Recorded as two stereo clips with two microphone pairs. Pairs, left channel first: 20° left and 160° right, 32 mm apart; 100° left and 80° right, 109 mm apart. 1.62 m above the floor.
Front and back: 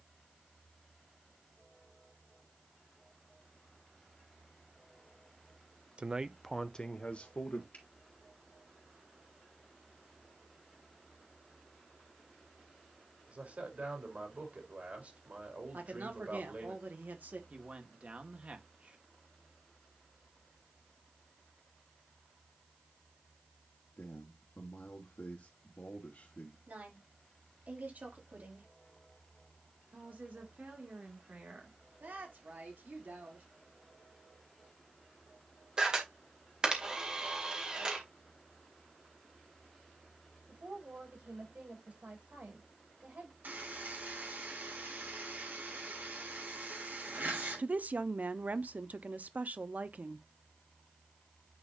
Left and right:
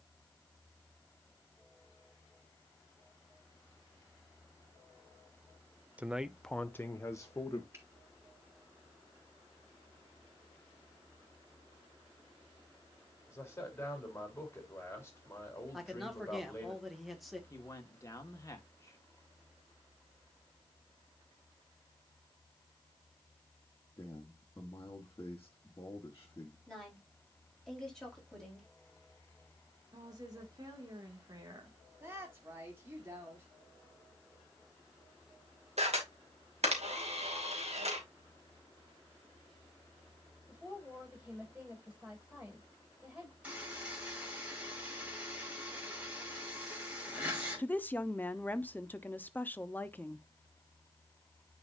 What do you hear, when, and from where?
6.0 s a man speaking: 150° right, 0.6 m; by 7.6 s 45° left, 1.0 m
7.7 s a finger snap: 15° right, 2.5 m
13.3 s a man speaking: 170° left, 3 m
15.7 s a man speaking: 170° right, 1.9 m
17.5 s a man speaking: 165° left, 1.6 m
24.0 s a man speaking: 35° left, 1.4 m
26.7 s a woman speaking: 175° right, 4.5 m
29.9 s a woman speaking: 130° right, 2 m
32.0 s a woman speaking: 150° right, 5 m
35.8 s a camera shutter: 95° right, 2.5 m
40.5 s a woman speaking: 160° right, 6 m
43.4 s a buzzer: 155° right, 6 m
47.6 s a woman speaking: 175° left, 0.8 m